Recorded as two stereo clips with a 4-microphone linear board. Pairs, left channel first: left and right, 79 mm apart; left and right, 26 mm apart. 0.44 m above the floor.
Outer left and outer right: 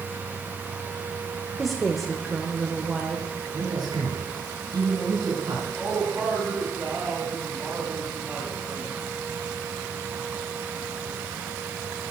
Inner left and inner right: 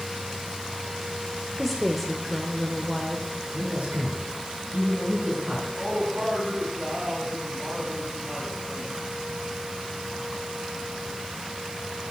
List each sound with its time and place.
1.6 s a woman speaking: centre (ahead or behind), 1.2 m
3.5 s a man speaking: 55° right (ahead or behind), 4 m
5.8 s a man speaking: 10° right (ahead or behind), 3 m